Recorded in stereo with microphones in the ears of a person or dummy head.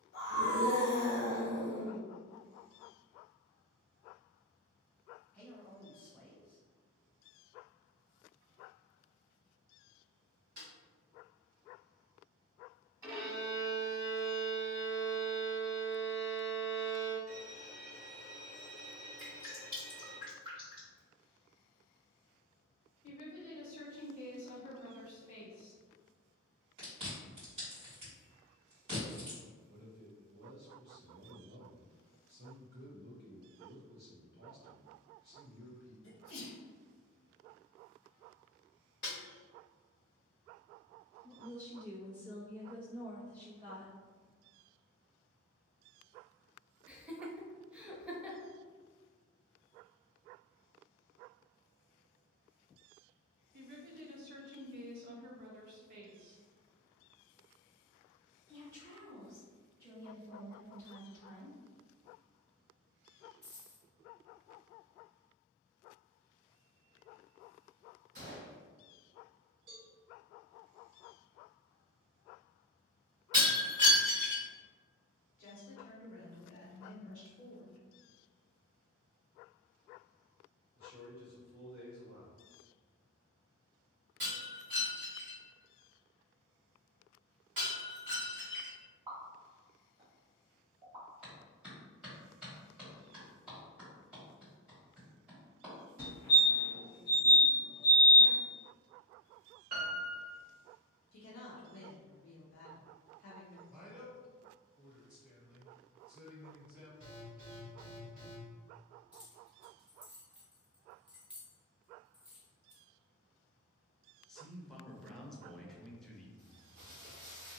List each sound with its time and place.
0.1 s a scream: 55° left (ahead or behind), 1.1 m
5.3 s a man speaking: 5° left (ahead or behind), 0.9 m
10.6 s a snare drum: 45° right (ahead or behind), 2.0 m
13.0 s a violin: 15° right (ahead or behind), 1.0 m
17.3 s a violin: 50° right (ahead or behind), 1.0 m
19.2 s dripping: 20° right (ahead or behind), 1.7 m
23.0 s a woman speaking: 35° left (ahead or behind), 1.2 m
26.8 s chewing: 30° right (ahead or behind), 1.7 m
29.7 s a man speaking: 50° right (ahead or behind), 0.7 m
36.0 s a sneeze: 60° left (ahead or behind), 1.2 m
39.0 s a snare drum: 15° left (ahead or behind), 1.1 m
41.2 s a woman speaking: 20° right (ahead or behind), 1.0 m
46.9 s laughter: 5° right (ahead or behind), 0.7 m
53.5 s a woman speaking: 45° right (ahead or behind), 0.6 m
58.5 s a woman speaking: 20° left (ahead or behind), 0.9 m
63.4 s a dropped coin: centre (ahead or behind), 1.9 m
68.2 s a gunshot: 50° right (ahead or behind), 2.0 m
69.7 s a cowbell: 45° right (ahead or behind), 0.8 m
73.3 s breaking glass: 20° right (ahead or behind), 1.6 m
75.4 s a woman speaking: 40° left (ahead or behind), 1.0 m
80.8 s a man speaking: 10° right (ahead or behind), 1.6 m
84.2 s breaking glass: 40° right (ahead or behind), 1.6 m
89.1 s a pop: 15° right (ahead or behind), 0.7 m
91.2 s a clap: 5° right (ahead or behind), 1.8 m
96.0 s a fire alarm: 10° left (ahead or behind), 1.7 m
99.7 s a piano: 40° right (ahead or behind), 0.9 m
101.1 s a woman speaking: 50° left (ahead or behind), 0.5 m
103.7 s a man speaking: 5° right (ahead or behind), 1.7 m
107.0 s an alarm: 55° right (ahead or behind), 1.8 m
109.1 s keys jangling: 5° right (ahead or behind), 0.6 m
114.3 s a man speaking: centre (ahead or behind), 0.6 m
116.4 s crumpling: 55° right (ahead or behind), 1.1 m